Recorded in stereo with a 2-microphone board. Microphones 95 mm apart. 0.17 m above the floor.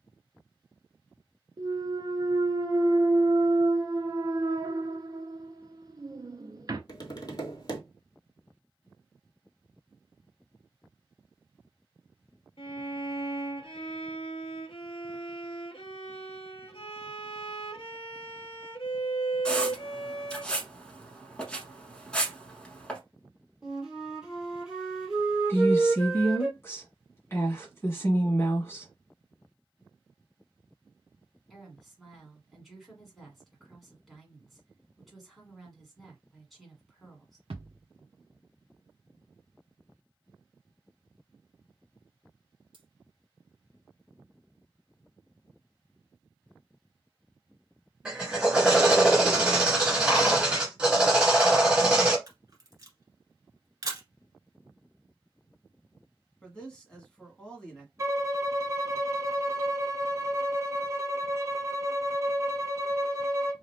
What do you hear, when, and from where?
1.6 s a clunk: 45° right (ahead or behind), 0.6 m
6.9 s tapping: 45° left (ahead or behind), 1.1 m
12.6 s a violin: 80° left, 0.6 m
19.4 s a squeak: 10° left (ahead or behind), 1.0 m
23.6 s a flute: 10° right (ahead or behind), 1.1 m
25.5 s a woman speaking: 25° left (ahead or behind), 1.2 m
31.5 s a woman speaking: centre (ahead or behind), 1.5 m
37.5 s a thud: 85° right, 1.4 m
42.7 s cutlery clinking: 60° right (ahead or behind), 1.5 m
48.0 s a drill: 10° right (ahead or behind), 1.5 m
52.3 s a camera shutter: 45° right (ahead or behind), 1.3 m
56.4 s a man speaking: 10° left (ahead or behind), 1.1 m
58.0 s a violin: 35° right (ahead or behind), 0.7 m